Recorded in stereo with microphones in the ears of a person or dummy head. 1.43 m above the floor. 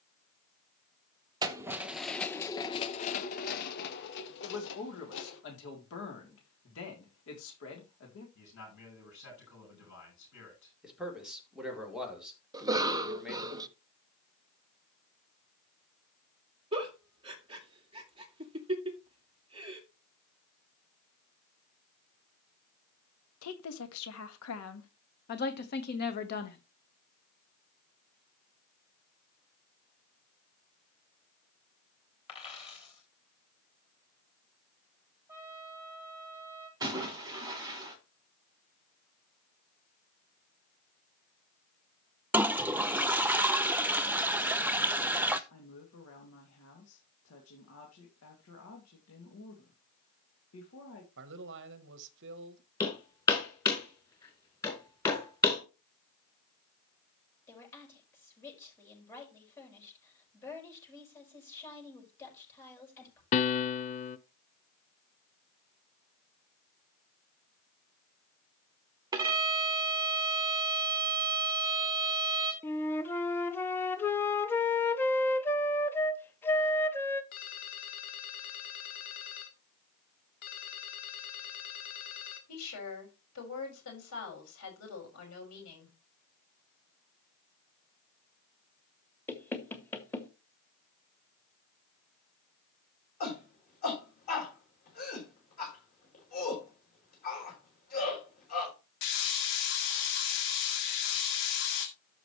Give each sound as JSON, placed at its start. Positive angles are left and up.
{"t": 1.4, "sound": "keys jangling", "side_deg": -20, "distance_m": 1.1}
{"t": 4.4, "sound": "a man speaking", "side_deg": 70, "distance_m": 3.5}
{"t": 8.3, "sound": "a man speaking", "side_deg": 65, "distance_m": 9.0}
{"t": 10.8, "sound": "a man speaking", "side_deg": 0, "distance_m": 3.5}
{"t": 12.5, "sound": "a cough", "side_deg": -15, "distance_m": 1.1}
{"t": 16.7, "sound": "a giggle", "side_deg": -25, "distance_m": 1.9}
{"t": 23.4, "sound": "a woman speaking", "side_deg": 75, "distance_m": 1.7}
{"t": 25.3, "sound": "a woman speaking", "side_deg": 50, "distance_m": 1.5}
{"t": 32.3, "sound": "a dropped coin", "side_deg": 25, "distance_m": 3.5}
{"t": 35.3, "sound": "a trumpet", "side_deg": -15, "distance_m": 2.0}
{"t": 36.8, "sound": "a splash", "side_deg": -15, "distance_m": 4.0}
{"t": 42.3, "sound": "a toilet flushing", "side_deg": -10, "distance_m": 0.6}
{"t": 45.5, "sound": "a woman speaking", "side_deg": 80, "distance_m": 2.5}
{"t": 51.2, "sound": "a man speaking", "side_deg": -60, "distance_m": 1.3}
{"t": 52.8, "sound": "hammering", "side_deg": 20, "distance_m": 4.0}
{"t": 57.5, "sound": "a woman speaking", "side_deg": 15, "distance_m": 6.5}
{"t": 63.3, "sound": "a piano", "side_deg": 40, "distance_m": 0.8}
{"t": 69.1, "sound": "a violin", "side_deg": -20, "distance_m": 0.8}
{"t": 72.6, "sound": "a flute", "side_deg": 10, "distance_m": 0.7}
{"t": 77.3, "sound": "a ringtone", "side_deg": 50, "distance_m": 1.3}
{"t": 82.5, "sound": "a woman speaking", "side_deg": 75, "distance_m": 6.5}
{"t": 89.3, "sound": "knocking", "side_deg": 10, "distance_m": 1.4}
{"t": 93.2, "sound": "a shout", "side_deg": 45, "distance_m": 6.0}
{"t": 99.0, "sound": "a hiss", "side_deg": 60, "distance_m": 1.9}